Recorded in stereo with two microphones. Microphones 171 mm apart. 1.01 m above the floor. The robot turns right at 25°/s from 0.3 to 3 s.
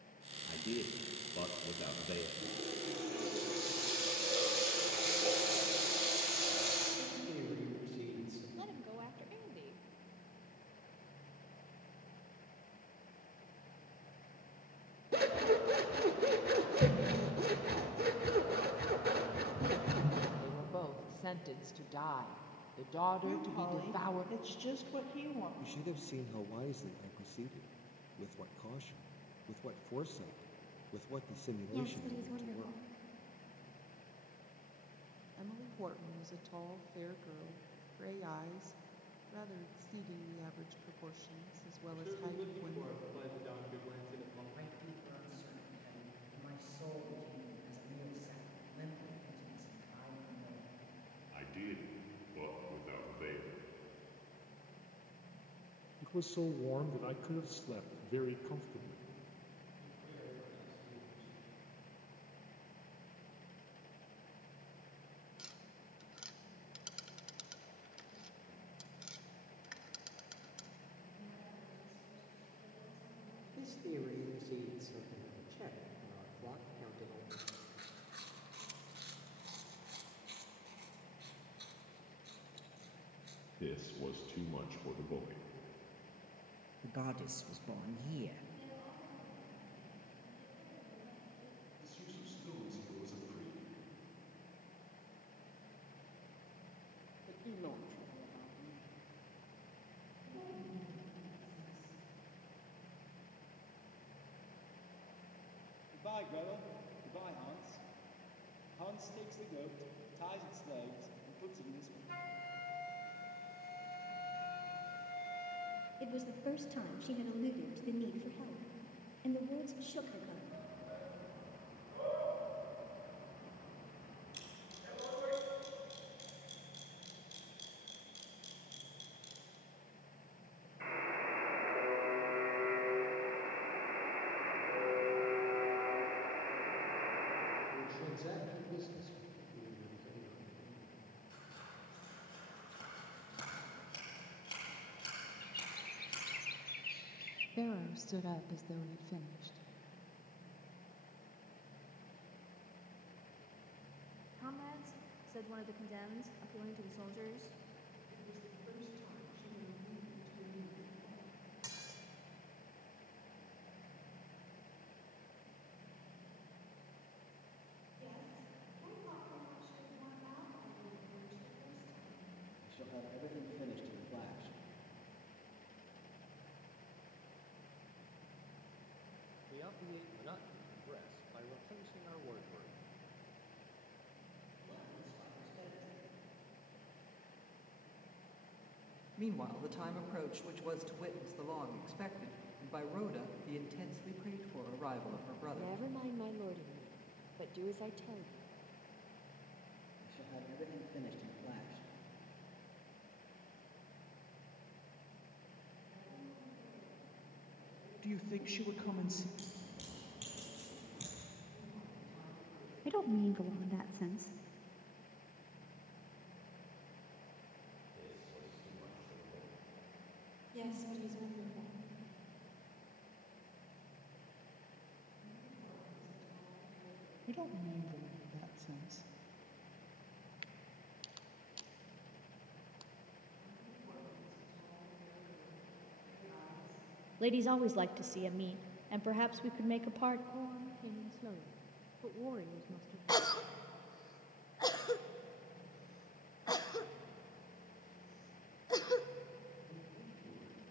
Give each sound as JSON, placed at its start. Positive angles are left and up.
{"t": 0.5, "sound": "a man speaking", "azimuth_deg": 65, "distance_m": 1.1}
{"t": 2.4, "sound": "a running tap", "side_deg": -85, "distance_m": 8.0}
{"t": 7.0, "sound": "a man speaking", "side_deg": -45, "distance_m": 4.0}
{"t": 8.6, "sound": "a woman speaking", "side_deg": -35, "distance_m": 0.8}
{"t": 15.1, "sound": "scissors", "side_deg": -70, "distance_m": 1.3}
{"t": 20.4, "sound": "a woman speaking", "side_deg": 25, "distance_m": 0.9}
{"t": 23.2, "sound": "a woman speaking", "side_deg": 40, "distance_m": 1.7}
{"t": 25.6, "sound": "a man speaking", "side_deg": 40, "distance_m": 0.6}
{"t": 31.7, "sound": "a woman speaking", "side_deg": 10, "distance_m": 1.4}
{"t": 35.4, "sound": "a woman speaking", "side_deg": -25, "distance_m": 0.8}
{"t": 41.9, "sound": "a man speaking", "side_deg": -20, "distance_m": 3.5}
{"t": 44.5, "sound": "a man speaking", "side_deg": -80, "distance_m": 3.5}
{"t": 51.3, "sound": "a man speaking", "side_deg": -70, "distance_m": 3.0}
{"t": 56.0, "sound": "a man speaking", "side_deg": 35, "distance_m": 0.8}
{"t": 59.8, "sound": "a man speaking", "side_deg": -45, "distance_m": 9.5}
{"t": 65.4, "sound": "tapping", "side_deg": -5, "distance_m": 0.9}
{"t": 71.1, "sound": "a woman speaking", "side_deg": 40, "distance_m": 8.5}
{"t": 73.6, "sound": "a man speaking", "side_deg": -20, "distance_m": 2.5}
{"t": 77.3, "sound": "chewing", "side_deg": -75, "distance_m": 1.3}
{"t": 83.6, "sound": "a man speaking", "side_deg": 50, "distance_m": 0.9}
{"t": 86.8, "sound": "a man speaking", "side_deg": -60, "distance_m": 0.9}
{"t": 88.5, "sound": "a woman speaking", "side_deg": -35, "distance_m": 8.5}
{"t": 91.8, "sound": "a man speaking", "side_deg": 0, "distance_m": 7.5}
{"t": 97.3, "sound": "a man speaking", "side_deg": 50, "distance_m": 1.4}
{"t": 100.2, "sound": "a woman speaking", "side_deg": -85, "distance_m": 4.0}
{"t": 105.9, "sound": "a man speaking", "side_deg": 45, "distance_m": 1.6}
{"t": 112.1, "sound": "a flute", "side_deg": 65, "distance_m": 0.9}
{"t": 116.0, "sound": "a woman speaking", "side_deg": 45, "distance_m": 1.7}
{"t": 120.5, "sound": "a shout", "side_deg": -90, "distance_m": 6.0}
{"t": 124.3, "sound": "a camera shutter", "side_deg": -85, "distance_m": 2.5}
{"t": 130.8, "sound": "a buzzer", "side_deg": -85, "distance_m": 6.0}
{"t": 137.7, "sound": "a man speaking", "side_deg": 30, "distance_m": 3.0}
{"t": 141.3, "sound": "scissors", "side_deg": 25, "distance_m": 8.5}
{"t": 145.4, "sound": "a bird", "side_deg": 65, "distance_m": 0.6}
{"t": 147.6, "sound": "a woman speaking", "side_deg": 20, "distance_m": 0.7}
{"t": 154.4, "sound": "a woman speaking", "side_deg": -15, "distance_m": 1.0}
{"t": 158.1, "sound": "a woman speaking", "side_deg": -75, "distance_m": 4.0}
{"t": 161.6, "sound": "dishes clattering", "side_deg": -20, "distance_m": 2.0}
{"t": 168.0, "sound": "a woman speaking", "side_deg": -35, "distance_m": 5.0}
{"t": 172.6, "sound": "a man speaking", "side_deg": 35, "distance_m": 2.5}
{"t": 179.5, "sound": "a man speaking", "side_deg": -30, "distance_m": 1.0}
{"t": 184.6, "sound": "a man speaking", "side_deg": -35, "distance_m": 5.5}
{"t": 189.2, "sound": "a woman speaking", "side_deg": -5, "distance_m": 1.7}
{"t": 195.6, "sound": "a woman speaking", "side_deg": -35, "distance_m": 0.7}
{"t": 200.0, "sound": "a man speaking", "side_deg": 60, "distance_m": 2.5}
{"t": 205.8, "sound": "a woman speaking", "side_deg": -85, "distance_m": 4.5}
{"t": 208.0, "sound": "a woman speaking", "side_deg": 60, "distance_m": 1.1}
{"t": 209.4, "sound": "keys jangling", "side_deg": -40, "distance_m": 7.0}
{"t": 211.5, "sound": "a woman speaking", "side_deg": 20, "distance_m": 9.0}
{"t": 212.8, "sound": "a woman speaking", "side_deg": 10, "distance_m": 0.6}
{"t": 217.9, "sound": "a man speaking", "side_deg": -20, "distance_m": 4.0}
{"t": 220.5, "sound": "a woman speaking", "side_deg": -50, "distance_m": 3.5}
{"t": 225.2, "sound": "a woman speaking", "side_deg": 65, "distance_m": 7.0}
{"t": 227.3, "sound": "a woman speaking", "side_deg": -40, "distance_m": 1.1}
{"t": 230.4, "sound": "a crack", "side_deg": -30, "distance_m": 0.6}
{"t": 233.4, "sound": "a woman speaking", "side_deg": -60, "distance_m": 8.0}
{"t": 237.2, "sound": "a woman speaking", "side_deg": -45, "distance_m": 0.6}
{"t": 240.3, "sound": "a woman speaking", "side_deg": -20, "distance_m": 0.5}
{"t": 243.1, "sound": "a cough", "side_deg": 25, "distance_m": 0.7}
{"t": 249.7, "sound": "a man speaking", "side_deg": 20, "distance_m": 4.5}